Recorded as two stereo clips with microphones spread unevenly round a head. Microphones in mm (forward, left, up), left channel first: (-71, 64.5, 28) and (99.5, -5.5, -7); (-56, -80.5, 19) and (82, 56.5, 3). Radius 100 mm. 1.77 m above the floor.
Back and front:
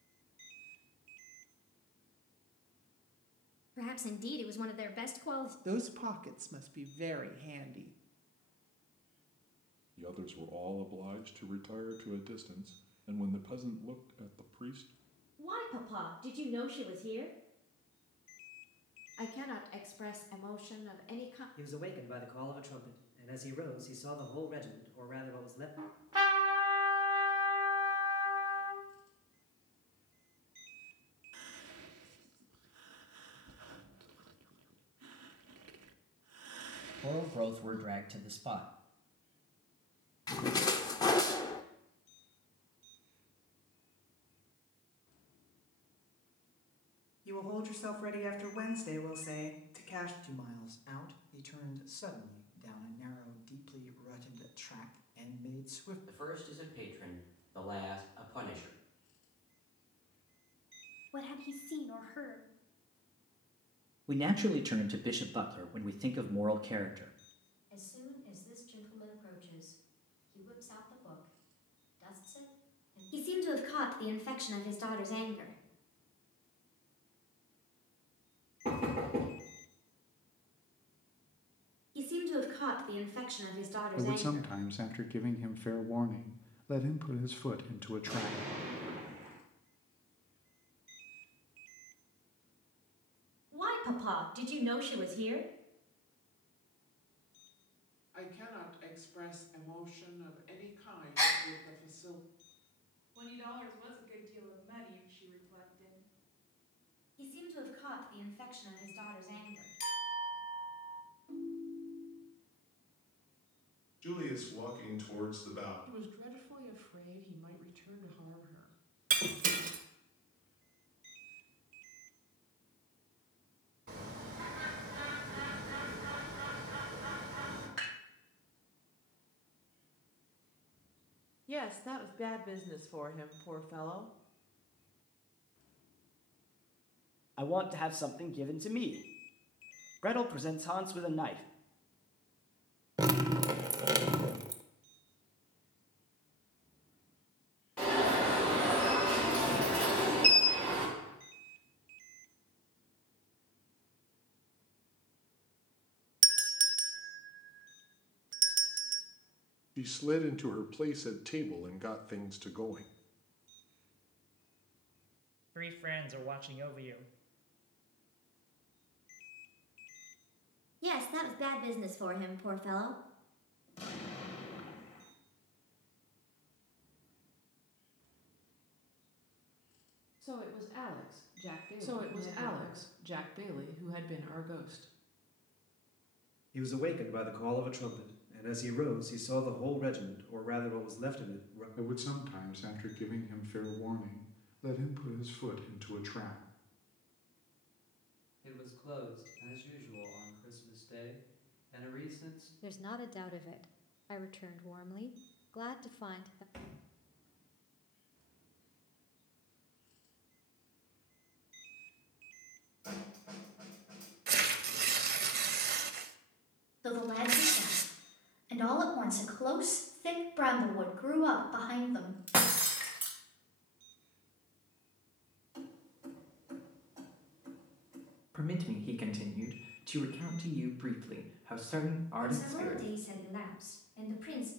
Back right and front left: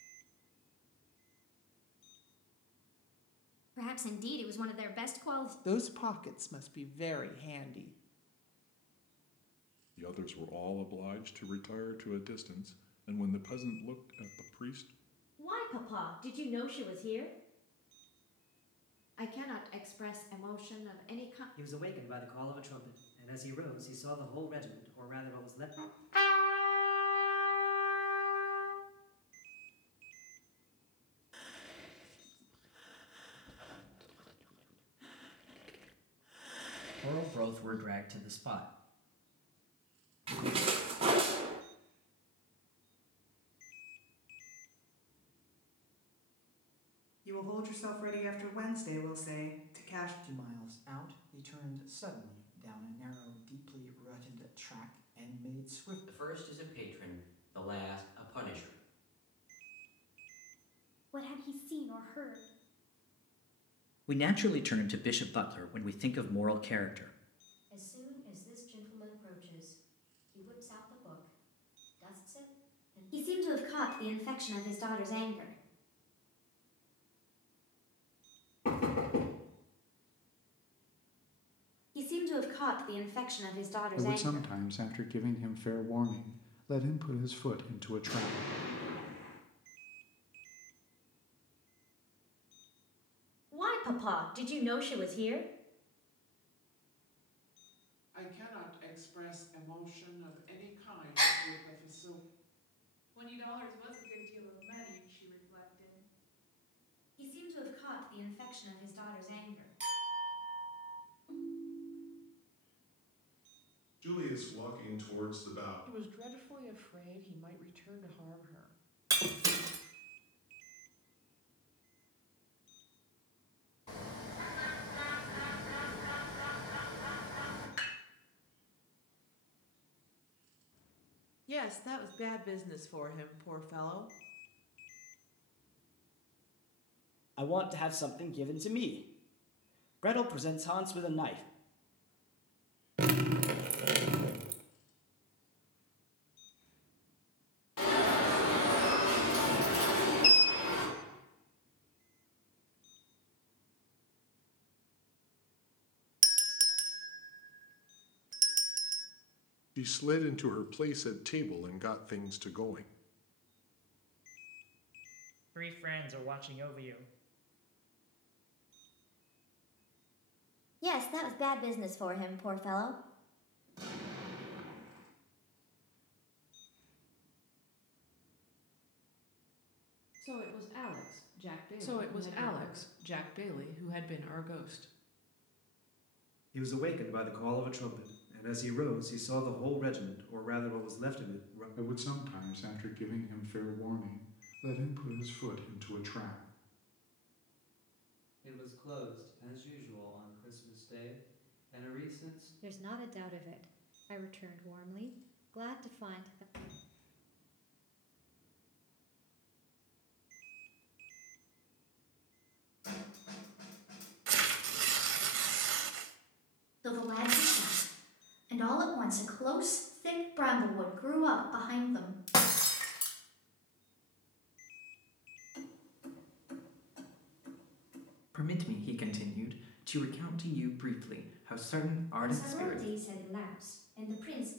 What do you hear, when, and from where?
3.8 s a woman speaking: 155° right, 0.9 m
5.7 s a woman speaking: 80° right, 0.5 m
10.0 s a man speaking: 90° right, 0.6 m
15.4 s a woman speaking: 95° right, 1.0 m
19.2 s a woman speaking: 175° right, 0.9 m
21.6 s a man speaking: 160° right, 1.5 m
25.8 s a trumpet: 100° right, 1.5 m
31.3 s whispering: 45° right, 0.6 m
37.0 s a man speaking: 35° left, 0.7 m
40.3 s a splash: 105° left, 0.6 m
47.2 s a woman speaking: straight behind, 1.9 m
50.2 s a man speaking: 125° left, 1.3 m
56.1 s a man speaking: 130° right, 3 m
61.1 s a woman speaking: 160° left, 1.4 m
64.1 s a man speaking: 95° right, 0.7 m
67.7 s a woman speaking: 150° left, 4 m
73.1 s a woman speaking: 155° left, 2.5 m
78.7 s knocking: 90° right, 3.5 m
82.0 s a woman speaking: 60° right, 2.5 m
84.0 s a man speaking: 160° right, 0.5 m
88.0 s an explosion: 105° right, 3 m
93.5 s a woman speaking: 50° right, 1.7 m
98.1 s a woman speaking: 175° left, 3.5 m
101.2 s a gasp: 165° right, 1.7 m
103.2 s a woman speaking: 100° right, 4 m
107.2 s a woman speaking: 155° right, 3.5 m
109.8 s a clink: 130° left, 4 m
111.3 s a ringtone: 85° right, 3 m
114.0 s a man speaking: 175° right, 3.5 m
115.9 s a woman speaking: 40° right, 1.4 m
119.1 s breaking glass: 20° right, 0.9 m
123.9 s a bird: 75° right, 4 m
127.8 s dishes clattering: 120° right, 2.5 m
131.5 s a woman speaking: 130° right, 0.8 m
137.4 s a man speaking: 145° right, 0.6 m
143.0 s dripping: 55° left, 0.6 m
147.8 s an alarm: 120° right, 2.5 m
156.2 s a doorbell: 5° right, 0.6 m
159.8 s a man speaking: 115° right, 0.5 m
165.6 s a man speaking: 15° left, 0.7 m
170.8 s a woman speaking: 65° right, 1.0 m
173.7 s an explosion: 115° left, 1.2 m
180.2 s a woman speaking: 170° right, 0.8 m
181.8 s a woman speaking: 100° right, 1.0 m
186.5 s a man speaking: 160° right, 1.2 m
191.8 s a man speaking: 175° right, 1.3 m
198.4 s a man speaking: 160° left, 4 m
202.6 s a woman speaking: 100° left, 0.6 m
206.5 s a thud: 120° right, 3 m
212.8 s a snare drum: 110° right, 4 m
214.3 s tearing paper: 20° left, 0.6 m
216.8 s a woman speaking: 175° right, 3.5 m
222.3 s breaking glass: 120° right, 1.2 m
225.5 s keys jangling: 100° right, 2.5 m
228.3 s a man speaking: 110° right, 1.4 m
232.2 s a woman speaking: 140° left, 4.5 m